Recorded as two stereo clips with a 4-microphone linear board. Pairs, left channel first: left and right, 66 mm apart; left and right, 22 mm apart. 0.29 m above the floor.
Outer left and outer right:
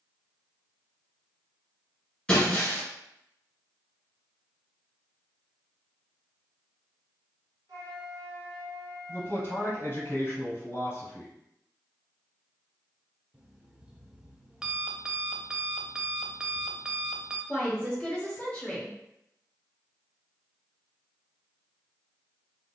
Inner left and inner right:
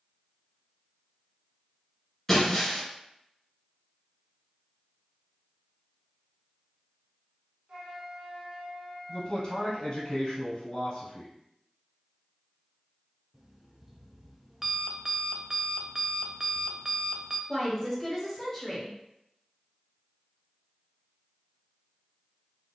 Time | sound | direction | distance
2.3 | breaking glass | 15° left (ahead or behind) | 1.5 m
7.7 | a flute | 55° right (ahead or behind) | 1.2 m
9.1 | a man speaking | 40° left (ahead or behind) | 1.3 m
13.3 | an alarm clock | 15° right (ahead or behind) | 0.5 m
17.5 | a woman speaking | 10° left (ahead or behind) | 0.9 m